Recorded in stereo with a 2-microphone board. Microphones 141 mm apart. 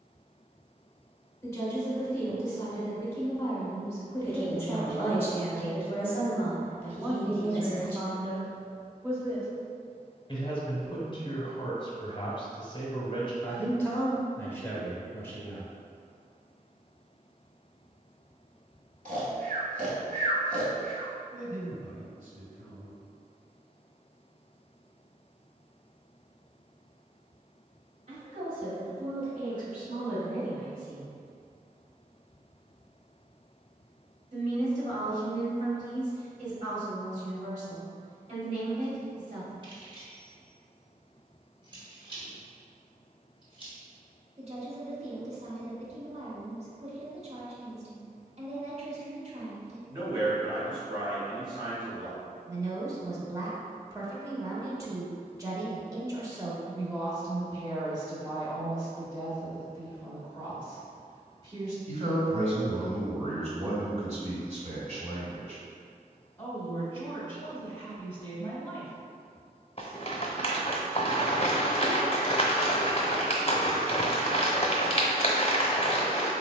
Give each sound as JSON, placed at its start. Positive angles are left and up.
{"t": 1.4, "sound": "a woman speaking", "side_deg": 20, "distance_m": 1.1}
{"t": 4.2, "sound": "a woman speaking", "side_deg": 15, "distance_m": 1.0}
{"t": 7.0, "sound": "a woman speaking", "side_deg": -20, "distance_m": 1.0}
{"t": 10.3, "sound": "a man speaking", "side_deg": 30, "distance_m": 0.9}
{"t": 13.4, "sound": "a man speaking", "side_deg": 15, "distance_m": 0.8}
{"t": 19.1, "sound": "snoring", "side_deg": -60, "distance_m": 1.1}
{"t": 21.3, "sound": "a man speaking", "side_deg": -50, "distance_m": 1.8}
{"t": 28.1, "sound": "a woman speaking", "side_deg": -45, "distance_m": 1.7}
{"t": 34.3, "sound": "a woman speaking", "side_deg": -50, "distance_m": 1.6}
{"t": 39.6, "sound": "keys jangling", "side_deg": -30, "distance_m": 1.0}
{"t": 44.4, "sound": "a woman speaking", "side_deg": -45, "distance_m": 1.2}
{"t": 49.9, "sound": "a man speaking", "side_deg": -30, "distance_m": 1.9}
{"t": 52.5, "sound": "a woman speaking", "side_deg": -20, "distance_m": 0.8}
{"t": 56.7, "sound": "a woman speaking", "side_deg": -30, "distance_m": 1.5}
{"t": 61.9, "sound": "a man speaking", "side_deg": -45, "distance_m": 1.3}
{"t": 66.4, "sound": "a woman speaking", "side_deg": 10, "distance_m": 1.0}
{"t": 69.8, "sound": "a rattle", "side_deg": 40, "distance_m": 0.8}